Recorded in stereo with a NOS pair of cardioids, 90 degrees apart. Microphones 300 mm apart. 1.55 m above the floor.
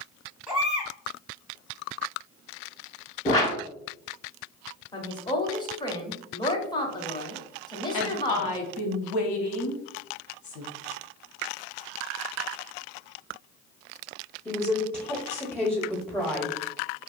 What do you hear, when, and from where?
0.5 s a baby crying: straight ahead, 1.0 m
3.2 s a whoosh: 15° left, 0.9 m
4.9 s a woman speaking: 15° left, 0.8 m
7.9 s a woman speaking: 70° left, 0.9 m
14.4 s a woman speaking: 5° left, 0.8 m